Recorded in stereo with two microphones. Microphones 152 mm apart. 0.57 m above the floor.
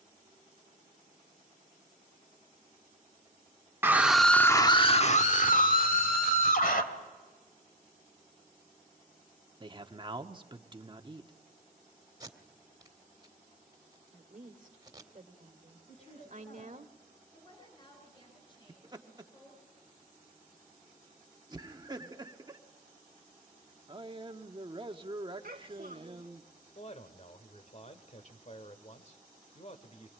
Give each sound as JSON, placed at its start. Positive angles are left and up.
{"t": 3.8, "sound": "a scream", "side_deg": -15, "distance_m": 1.3}
{"t": 9.6, "sound": "a man speaking", "side_deg": -30, "distance_m": 1.2}
{"t": 12.2, "sound": "tape being pulled", "side_deg": -25, "distance_m": 2.0}
{"t": 14.1, "sound": "a woman speaking", "side_deg": -55, "distance_m": 1.7}
{"t": 15.9, "sound": "a woman speaking", "side_deg": 45, "distance_m": 5.0}
{"t": 17.3, "sound": "a woman speaking", "side_deg": 30, "distance_m": 9.0}
{"t": 18.7, "sound": "laughter", "side_deg": -25, "distance_m": 1.2}
{"t": 23.9, "sound": "a man speaking", "side_deg": -35, "distance_m": 1.3}
{"t": 25.4, "sound": "a child speaking", "side_deg": -60, "distance_m": 1.1}
{"t": 26.8, "sound": "a man speaking", "side_deg": 45, "distance_m": 1.6}